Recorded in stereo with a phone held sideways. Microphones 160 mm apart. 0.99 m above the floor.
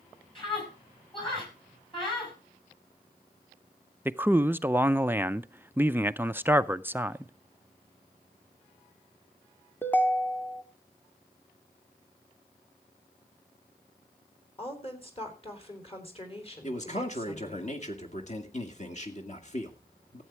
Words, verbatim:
They cruised along the land, leaving it on the starboard side. All then stalked off in consternation. It was contrary to her nature to pretend anything she did not feel.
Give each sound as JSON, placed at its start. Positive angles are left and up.
{"t": 0.3, "sound": "a scream", "side_deg": 30, "distance_m": 9.5}
{"t": 4.0, "sound": "a man speaking", "side_deg": -15, "distance_m": 0.5}
{"t": 9.8, "sound": "a ringtone", "side_deg": 10, "distance_m": 0.8}
{"t": 14.6, "sound": "a woman speaking", "side_deg": 35, "distance_m": 3.5}
{"t": 16.6, "sound": "a man speaking", "side_deg": 45, "distance_m": 2.0}